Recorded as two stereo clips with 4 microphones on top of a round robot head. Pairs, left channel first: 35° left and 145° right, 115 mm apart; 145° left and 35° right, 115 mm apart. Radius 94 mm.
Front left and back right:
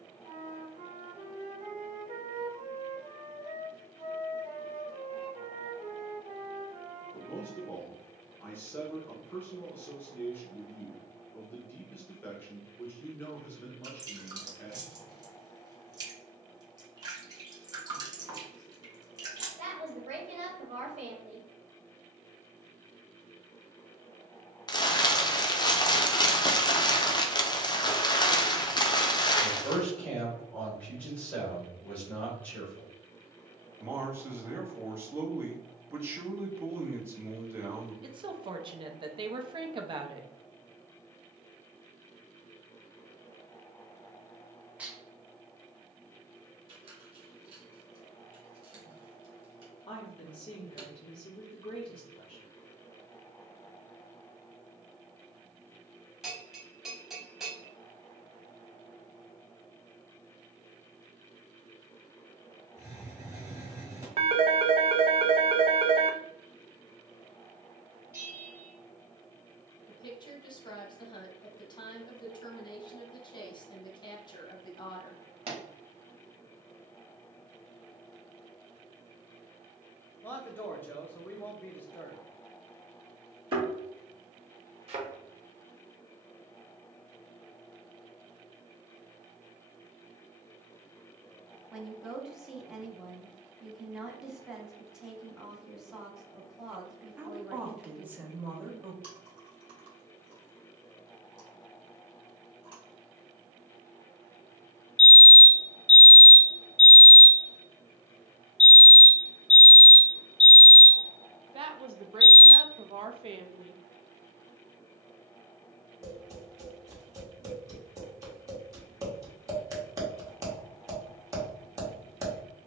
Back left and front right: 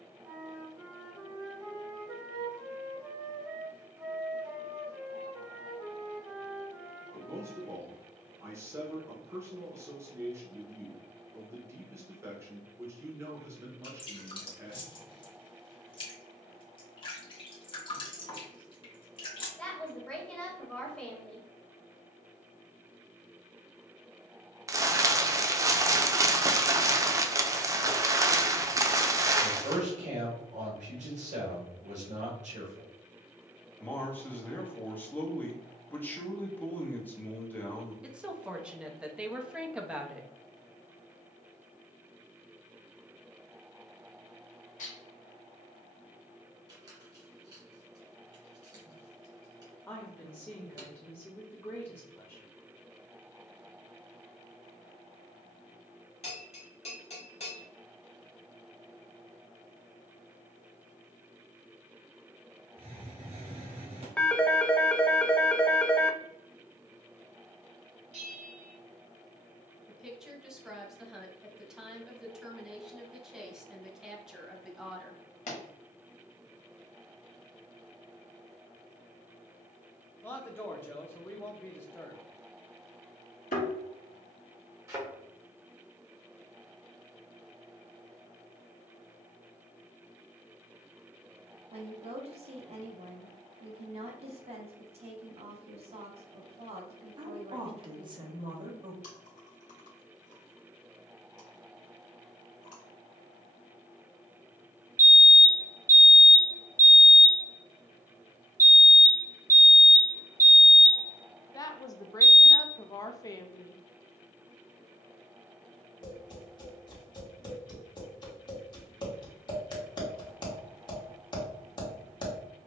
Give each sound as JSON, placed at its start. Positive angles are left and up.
{"t": 0.2, "sound": "a flute", "azimuth_deg": -105, "distance_m": 1.3}
{"t": 7.1, "sound": "a man speaking", "azimuth_deg": -10, "distance_m": 0.9}
{"t": 13.8, "sound": "dripping", "azimuth_deg": 170, "distance_m": 1.2}
{"t": 19.6, "sound": "a woman speaking", "azimuth_deg": -135, "distance_m": 1.1}
{"t": 24.7, "sound": "crumpling", "azimuth_deg": 10, "distance_m": 0.6}
{"t": 29.4, "sound": "a man speaking", "azimuth_deg": -40, "distance_m": 1.3}
{"t": 33.8, "sound": "a man speaking", "azimuth_deg": -170, "distance_m": 1.1}
{"t": 38.0, "sound": "a woman speaking", "azimuth_deg": -115, "distance_m": 0.7}
{"t": 44.8, "sound": "dishes clattering", "azimuth_deg": 135, "distance_m": 0.8}
{"t": 46.7, "sound": "a squeak", "azimuth_deg": -95, "distance_m": 1.6}
{"t": 49.9, "sound": "a woman speaking", "azimuth_deg": 70, "distance_m": 0.6}
{"t": 56.2, "sound": "a bell", "azimuth_deg": 130, "distance_m": 0.6}
{"t": 62.8, "sound": "a hiss", "azimuth_deg": -75, "distance_m": 1.3}
{"t": 64.2, "sound": "a phone ringing", "azimuth_deg": -140, "distance_m": 0.5}
{"t": 68.1, "sound": "a bell", "azimuth_deg": -75, "distance_m": 0.7}
{"t": 69.9, "sound": "a woman speaking", "azimuth_deg": 45, "distance_m": 0.9}
{"t": 75.5, "sound": "a pop", "azimuth_deg": 175, "distance_m": 0.9}
{"t": 80.2, "sound": "a man speaking", "azimuth_deg": 90, "distance_m": 0.7}
{"t": 83.5, "sound": "a thud", "azimuth_deg": 165, "distance_m": 1.4}
{"t": 84.9, "sound": "a thud", "azimuth_deg": -105, "distance_m": 1.1}
{"t": 91.7, "sound": "a woman speaking", "azimuth_deg": -60, "distance_m": 1.1}
{"t": 97.2, "sound": "a woman speaking", "azimuth_deg": -70, "distance_m": 1.0}
{"t": 99.0, "sound": "chewing", "azimuth_deg": 170, "distance_m": 1.3}
{"t": 105.0, "sound": "a fire alarm", "azimuth_deg": -25, "distance_m": 1.3}
{"t": 111.5, "sound": "a woman speaking", "azimuth_deg": -165, "distance_m": 0.5}
{"t": 116.0, "sound": "tapping", "azimuth_deg": 170, "distance_m": 1.4}